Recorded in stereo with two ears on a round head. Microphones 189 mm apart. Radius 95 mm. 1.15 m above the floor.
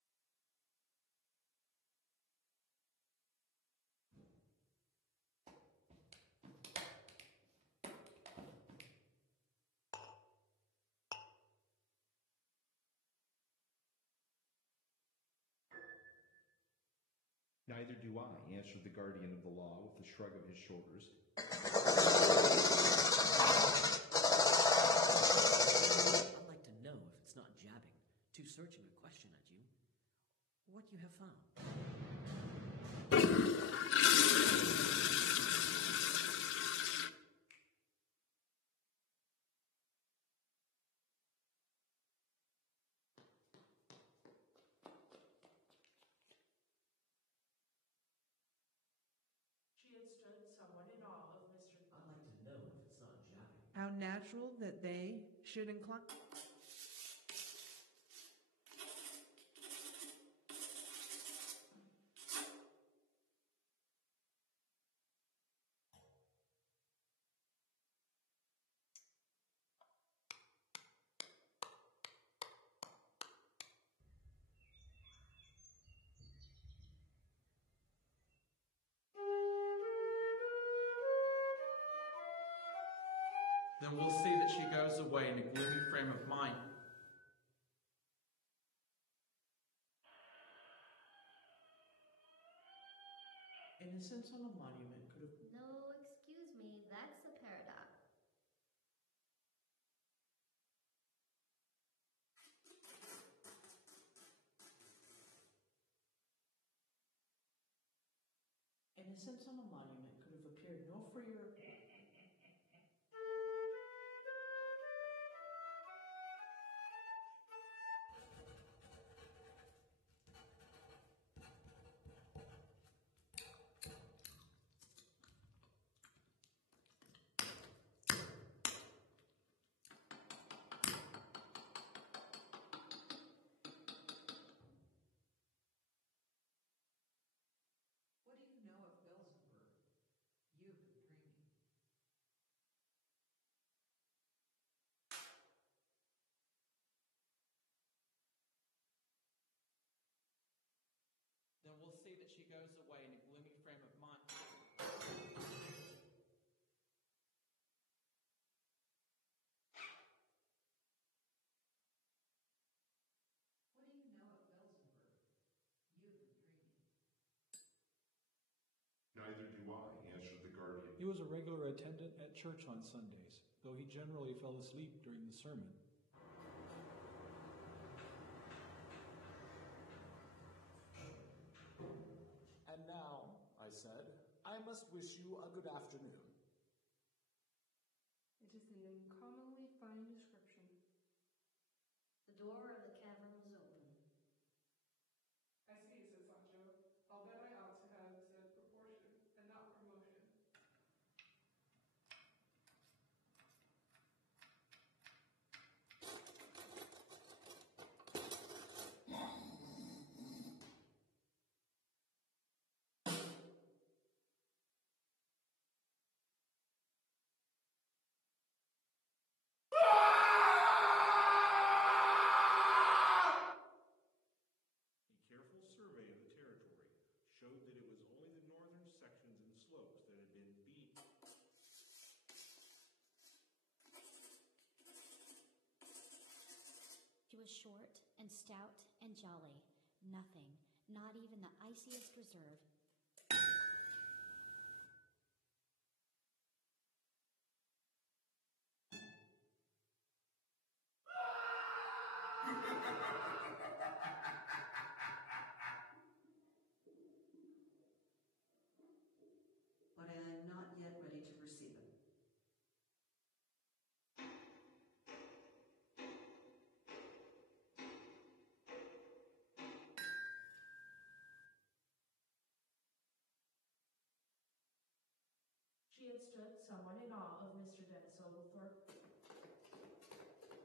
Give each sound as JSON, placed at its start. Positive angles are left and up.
{"t": 4.1, "sound": "typing on a keyboard", "side_deg": -75, "distance_m": 7.0}
{"t": 5.5, "sound": "a clap", "side_deg": -30, "distance_m": 1.9}
{"t": 9.9, "sound": "a clink", "side_deg": 15, "distance_m": 0.5}
{"t": 15.7, "sound": "a piano", "side_deg": -40, "distance_m": 6.5}
{"t": 17.7, "sound": "a man speaking", "side_deg": 40, "distance_m": 0.7}
{"t": 21.4, "sound": "a drill", "side_deg": 15, "distance_m": 0.6}
{"t": 26.3, "sound": "a man speaking", "side_deg": -50, "distance_m": 0.7}
{"t": 31.6, "sound": "an explosion", "side_deg": -60, "distance_m": 7.0}
{"t": 33.1, "sound": "a toilet flushing", "side_deg": 60, "distance_m": 0.6}
{"t": 37.5, "sound": "a finger snap", "side_deg": 70, "distance_m": 2.0}
{"t": 43.2, "sound": "running footsteps", "side_deg": 40, "distance_m": 2.5}
{"t": 44.5, "sound": "running footsteps", "side_deg": -5, "distance_m": 2.5}
{"t": 49.8, "sound": "a woman speaking", "side_deg": 75, "distance_m": 5.0}
{"t": 51.9, "sound": "a man speaking", "side_deg": -30, "distance_m": 5.0}
{"t": 53.8, "sound": "a woman speaking", "side_deg": -50, "distance_m": 0.6}
{"t": 56.1, "sound": "writing", "side_deg": -70, "distance_m": 1.9}
{"t": 61.7, "sound": "a snare drum", "side_deg": 85, "distance_m": 3.0}
{"t": 65.9, "sound": "a clunk", "side_deg": 75, "distance_m": 4.5}
{"t": 69.0, "sound": "a clink", "side_deg": 25, "distance_m": 1.0}
{"t": 70.3, "sound": "a clap", "side_deg": 30, "distance_m": 0.6}
{"t": 74.0, "sound": "a bird", "side_deg": -50, "distance_m": 2.0}
{"t": 79.2, "sound": "a flute", "side_deg": 30, "distance_m": 2.0}
{"t": 83.8, "sound": "a woman speaking", "side_deg": 65, "distance_m": 1.3}
{"t": 85.5, "sound": "a chime", "side_deg": -60, "distance_m": 6.0}
{"t": 90.0, "sound": "a squeak", "side_deg": -75, "distance_m": 6.0}
{"t": 93.8, "sound": "a woman speaking", "side_deg": 45, "distance_m": 2.0}
{"t": 95.4, "sound": "a woman speaking", "side_deg": -75, "distance_m": 1.7}
{"t": 102.4, "sound": "tape being pulled", "side_deg": 15, "distance_m": 1.6}
{"t": 109.0, "sound": "a woman speaking", "side_deg": 25, "distance_m": 2.5}
{"t": 111.6, "sound": "laughter", "side_deg": -35, "distance_m": 6.0}
{"t": 113.1, "sound": "a flute", "side_deg": 75, "distance_m": 1.5}
{"t": 118.1, "sound": "writing", "side_deg": 75, "distance_m": 1.9}
{"t": 123.4, "sound": "chewing", "side_deg": 75, "distance_m": 1.5}
{"t": 129.9, "sound": "hammering", "side_deg": 60, "distance_m": 1.6}
{"t": 134.6, "sound": "a cupboard door", "side_deg": 5, "distance_m": 3.5}
{"t": 138.2, "sound": "a woman speaking", "side_deg": -35, "distance_m": 4.5}
{"t": 145.1, "sound": "a clap", "side_deg": -45, "distance_m": 2.5}
{"t": 151.6, "sound": "a woman speaking", "side_deg": 30, "distance_m": 1.3}
{"t": 154.3, "sound": "breaking glass", "side_deg": -75, "distance_m": 3.5}
{"t": 159.7, "sound": "a zipper", "side_deg": 35, "distance_m": 1.2}
{"t": 163.7, "sound": "a woman speaking", "side_deg": -40, "distance_m": 7.0}
{"t": 167.5, "sound": "tapping", "side_deg": 0, "distance_m": 1.3}
{"t": 169.1, "sound": "a man speaking", "side_deg": -75, "distance_m": 3.5}
{"t": 171.0, "sound": "a man speaking", "side_deg": -25, "distance_m": 0.8}
{"t": 176.1, "sound": "a sliding door", "side_deg": 80, "distance_m": 4.0}
{"t": 182.7, "sound": "a man speaking", "side_deg": 15, "distance_m": 1.1}
{"t": 188.4, "sound": "a woman speaking", "side_deg": 10, "distance_m": 2.0}
{"t": 192.3, "sound": "a woman speaking", "side_deg": 85, "distance_m": 3.0}
{"t": 195.7, "sound": "a woman speaking", "side_deg": -50, "distance_m": 5.5}
{"t": 200.5, "sound": "chopping", "side_deg": -60, "distance_m": 1.6}
{"t": 206.0, "sound": "a drawer", "side_deg": -20, "distance_m": 0.8}
{"t": 209.1, "sound": "snoring", "side_deg": 40, "distance_m": 5.0}
{"t": 210.6, "sound": "a microwave", "side_deg": 15, "distance_m": 1.0}
{"t": 213.1, "sound": "a snare drum", "side_deg": -20, "distance_m": 1.9}
{"t": 219.7, "sound": "a scream", "side_deg": 0, "distance_m": 0.7}
{"t": 225.1, "sound": "a man speaking", "side_deg": 60, "distance_m": 1.7}
{"t": 231.0, "sound": "writing", "side_deg": 15, "distance_m": 1.7}
{"t": 237.3, "sound": "a woman speaking", "side_deg": -25, "distance_m": 0.6}
{"t": 241.8, "sound": "tape being pulled", "side_deg": -25, "distance_m": 2.5}
{"t": 243.3, "sound": "a chime", "side_deg": -30, "distance_m": 1.7}
{"t": 248.9, "sound": "a guitar", "side_deg": -60, "distance_m": 6.0}
{"t": 251.1, "sound": "a scream", "side_deg": -90, "distance_m": 5.5}
{"t": 252.4, "sound": "laughter", "side_deg": 60, "distance_m": 5.0}
{"t": 255.9, "sound": "boiling", "side_deg": -70, "distance_m": 6.0}
{"t": 260.0, "sound": "a woman speaking", "side_deg": 85, "distance_m": 3.0}
{"t": 264.2, "sound": "ticking", "side_deg": 50, "distance_m": 1.6}
{"t": 270.0, "sound": "a chime", "side_deg": -60, "distance_m": 1.7}
{"t": 275.9, "sound": "a woman speaking", "side_deg": 70, "distance_m": 4.0}
{"t": 278.9, "sound": "running footsteps", "side_deg": 75, "distance_m": 5.5}